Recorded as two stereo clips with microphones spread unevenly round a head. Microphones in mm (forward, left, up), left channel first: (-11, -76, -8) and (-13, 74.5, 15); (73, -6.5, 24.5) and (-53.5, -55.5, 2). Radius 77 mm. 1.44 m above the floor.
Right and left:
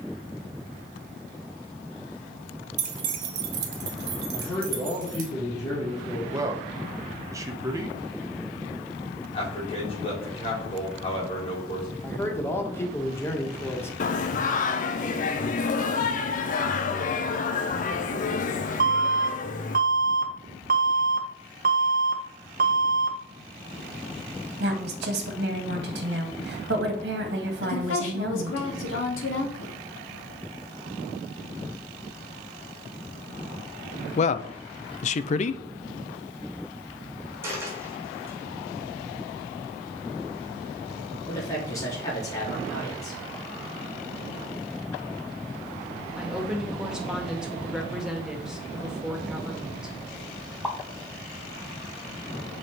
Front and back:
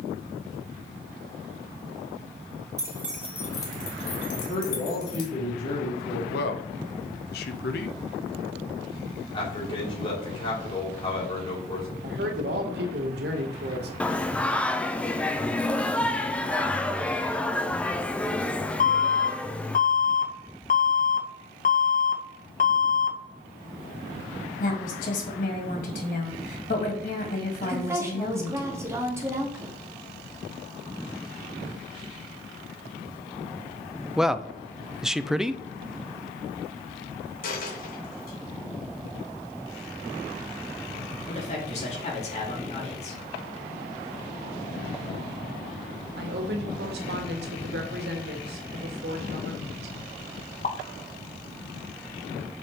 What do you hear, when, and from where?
2.8 s keys jangling: 130° left, 1.3 m; by 5.3 s 50° left, 2.5 m
4.3 s a man speaking: 20° right, 3 m
6.3 s a man speaking: 20° left, 1.2 m
9.3 s a man speaking: 30° right, 5 m
12.0 s a man speaking: 165° right, 1.7 m
14.0 s singing: 65° right, 0.8 m
18.8 s an alarm: 60° left, 0.9 m
24.6 s a woman speaking: 65° left, 2 m
27.6 s a woman speaking: 85° right, 2.5 m
34.2 s a man speaking: 80° right, 0.5 m
37.4 s a dropped coin: 20° left, 3.5 m
41.3 s a man speaking: 20° right, 4 m
46.2 s a woman speaking: 175° left, 1.9 m
50.6 s a pop: 5° left, 0.9 m